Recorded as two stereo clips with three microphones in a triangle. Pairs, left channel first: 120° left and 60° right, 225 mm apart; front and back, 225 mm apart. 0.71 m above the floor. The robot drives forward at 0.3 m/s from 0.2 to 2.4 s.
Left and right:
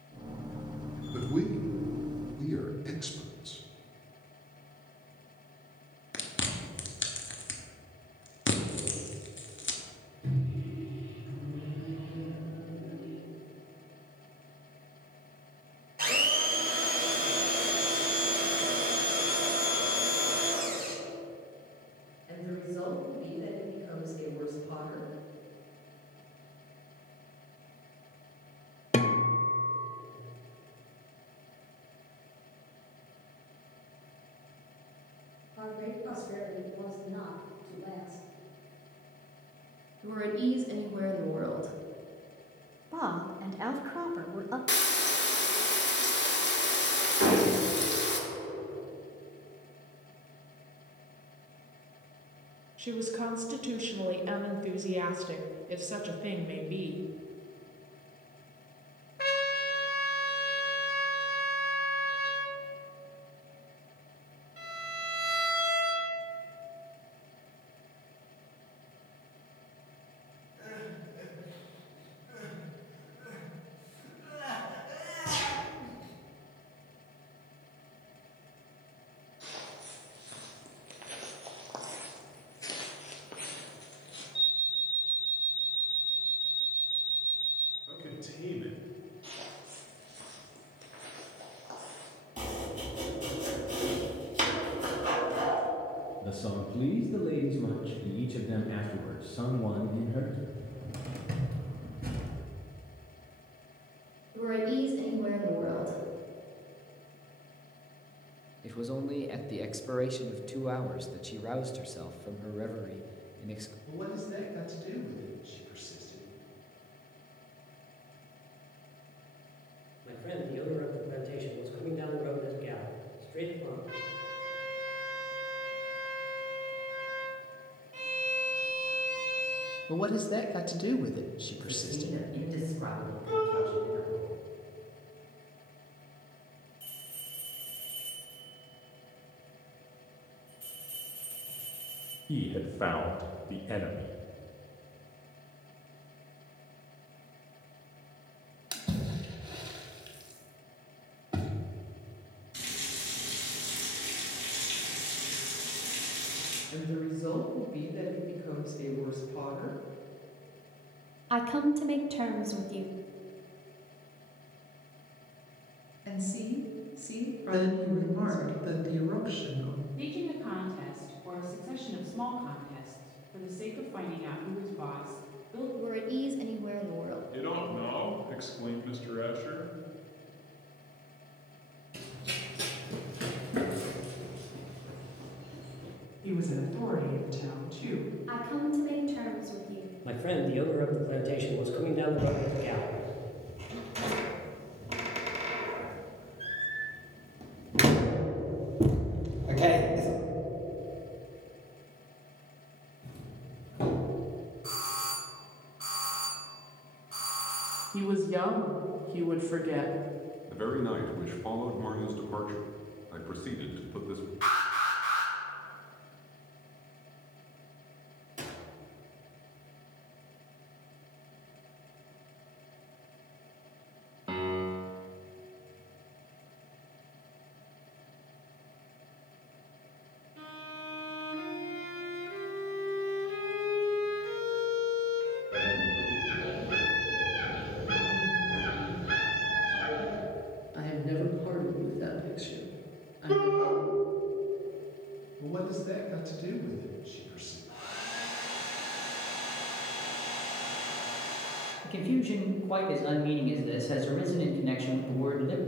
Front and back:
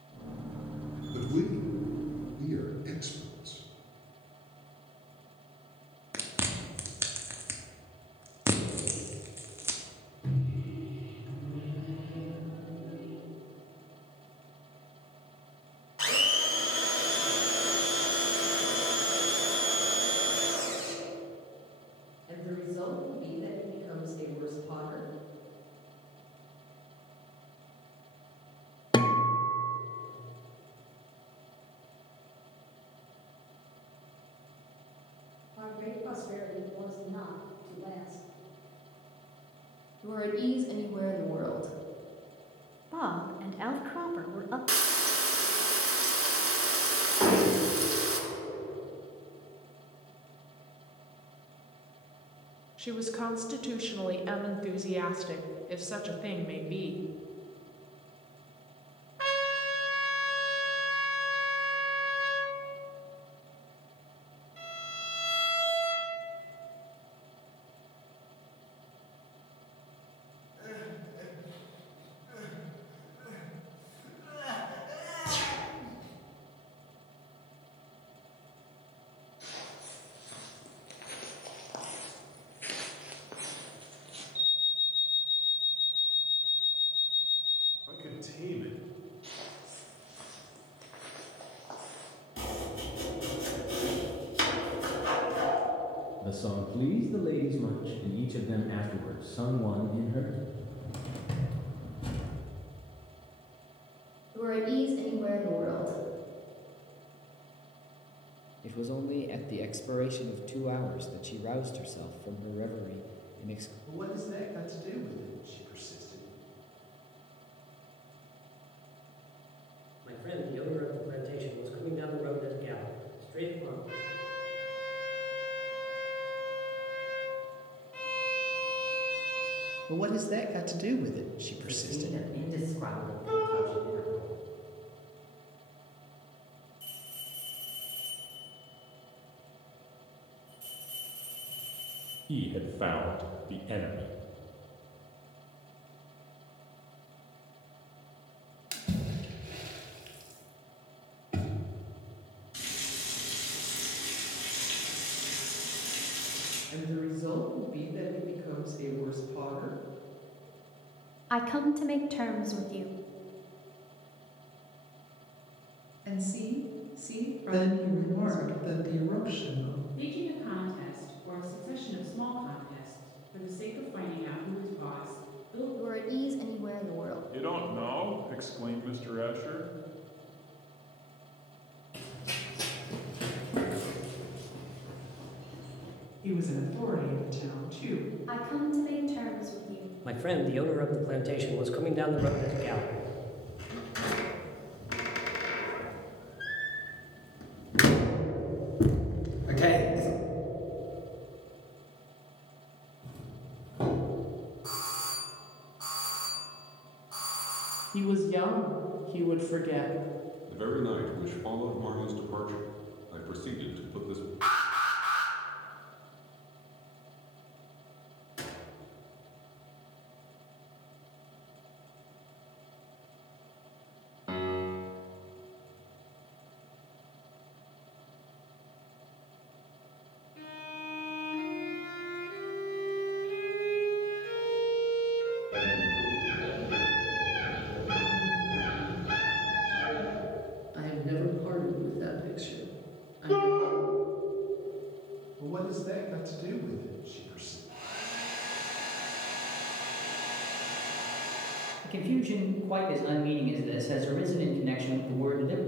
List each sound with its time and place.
1.1 s a man speaking: 135° right, 1.0 m; by 3.6 s 150° right, 1.2 m
6.1 s chewing: 100° left, 0.7 m
10.2 s a microwave: 85° right, 1.6 m
16.0 s a blender: 15° right, 1.0 m
22.3 s a woman speaking: 110° left, 2.5 m
28.9 s a guitar: 70° left, 0.6 m
35.6 s a woman speaking: 125° left, 1.6 m
40.0 s a woman speaking: 65° right, 1.1 m
42.9 s a woman speaking: 110° right, 0.6 m
44.7 s frying: 160° left, 0.8 m
47.2 s hammering: 80° right, 2.0 m
52.8 s a woman speaking: 95° right, 0.8 m
59.2 s a trumpet: 165° left, 0.7 m
64.6 s a violin: 60° right, 2.5 m
70.6 s crying: 75° left, 1.8 m
75.2 s a gunshot: 70° left, 2.5 m
79.4 s footsteps: 35° right, 1.7 m; by 84.2 s 120° left, 1.2 m
84.3 s an alarm: 165° left, 1.7 m
87.9 s a man speaking: 100° left, 1.3 m
89.2 s footsteps: 125° right, 1.1 m; by 92.1 s 80° right, 3.5 m
92.4 s chopping: 10° right, 2 m
96.2 s a man speaking: 65° left, 0.7 m
100.5 s a cupboard door: 55° right, 1.0 m
104.3 s a woman speaking: 95° right, 1.9 m
108.6 s a man speaking: 30° left, 0.5 m
113.9 s a man speaking: 100° left, 2 m
120.0 s a man speaking: 170° left, 1.5 m
123.9 s a trumpet: 50° right, 2.5 m
127.9 s a violin: 80° right, 1.3 m
129.9 s a man speaking: 175° left, 0.6 m
131.6 s a man speaking: 80° right, 2.5 m
133.3 s a shout: 95° left, 3 m
136.8 s a bell: 30° right, 1.9 m
142.3 s a man speaking: straight behind, 0.5 m
148.7 s a splash: 130° right, 0.9 m
152.5 s a running tap: 20° right, 1.9 m
156.7 s a woman speaking: 150° left, 1.4 m
161.3 s a woman speaking: 80° right, 0.6 m
166.1 s a woman speaking: 150° left, 1.4 m
167.5 s a woman speaking: 50° right, 1.5 m
170.0 s a woman speaking: 20° left, 1.3 m
175.8 s a woman speaking: 65° right, 0.7 m
177.3 s a man speaking: 100° left, 1.0 m
181.9 s running footsteps: 80° right, 0.9 m; by 185.9 s 60° right, 3.5 m
186.2 s a woman speaking: 55° left, 2.5 m
188.3 s a woman speaking: 75° right, 2.5 m
190.1 s a man speaking: 90° left, 0.9 m
192.2 s a door slam: straight ahead, 0.8 m
203.0 s a doorbell: 120° left, 1.8 m
204.6 s a doorbell: 70° right, 2.5 m
207.9 s a woman speaking: 10° left, 0.9 m
210.5 s a man speaking: 165° right, 1.0 m
214.4 s an alarm: 95° left, 2.5 m
218.4 s a gunshot: 10° right, 1.0 m
224.3 s a piano: 120° right, 0.8 m
230.4 s a violin: 45° right, 1.0 m
235.5 s a scream: 55° right, 2.5 m
240.7 s a woman speaking: 150° left, 1.5 m
243.3 s a shout: 60° right, 2.5 m
245.4 s a man speaking: 100° left, 2.5 m
247.7 s a hair dryer: 130° left, 1.1 m
251.8 s a man speaking: 160° left, 1.3 m